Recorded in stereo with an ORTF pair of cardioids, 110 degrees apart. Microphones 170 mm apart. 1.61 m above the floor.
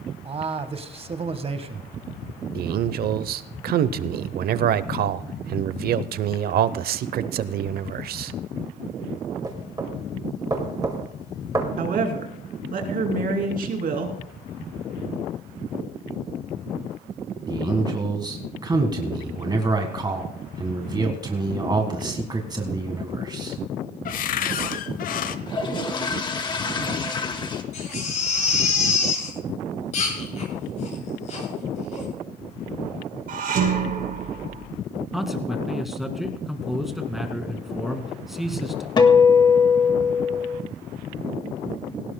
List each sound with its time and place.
0.2 s a man speaking: 35° right, 1.4 m
2.5 s a man speaking: 65° right, 0.7 m
9.4 s knocking: 20° right, 1.9 m
11.8 s a woman speaking: 55° right, 3 m
17.5 s a man speaking: 25° right, 1.6 m
24.1 s a cupboard door: 55° left, 0.9 m
25.5 s a toilet flushing: 30° left, 1.6 m
27.7 s a baby crying: 45° left, 7 m
33.3 s dishes clattering: 60° right, 4.5 m
35.1 s a man speaking: straight ahead, 2 m
39.0 s a guitar: 30° left, 1.8 m